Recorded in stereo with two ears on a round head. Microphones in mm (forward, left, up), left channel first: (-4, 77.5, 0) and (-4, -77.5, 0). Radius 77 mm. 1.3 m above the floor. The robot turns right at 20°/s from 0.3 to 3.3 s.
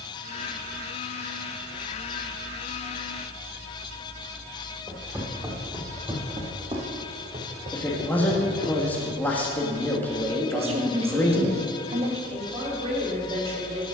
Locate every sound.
4.9 s footsteps: 10° right (ahead or behind), 3.5 m; by 8.7 s 55° right (ahead or behind), 2 m
7.7 s a man speaking: 10° left (ahead or behind), 1.6 m
10.5 s a woman speaking: 35° right (ahead or behind), 1.3 m
12.3 s a woman speaking: 35° right (ahead or behind), 3 m